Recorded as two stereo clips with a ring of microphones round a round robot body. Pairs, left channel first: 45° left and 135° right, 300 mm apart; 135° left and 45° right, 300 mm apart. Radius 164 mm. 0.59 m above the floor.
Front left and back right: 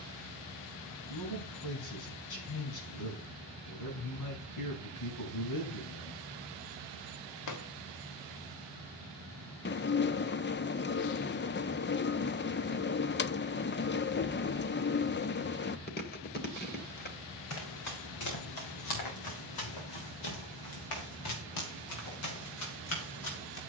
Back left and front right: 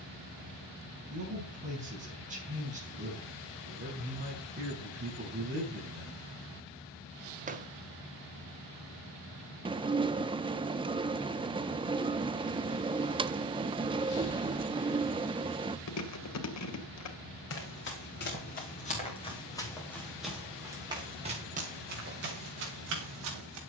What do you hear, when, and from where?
1.1 s a man speaking: 20° left, 6 m
7.5 s a drawer: 20° left, 1.8 m
9.7 s dishes clattering: 20° left, 0.6 m
15.9 s chewing: 105° left, 2.5 m
17.5 s running footsteps: 85° left, 6 m; by 23.6 s straight ahead, 7 m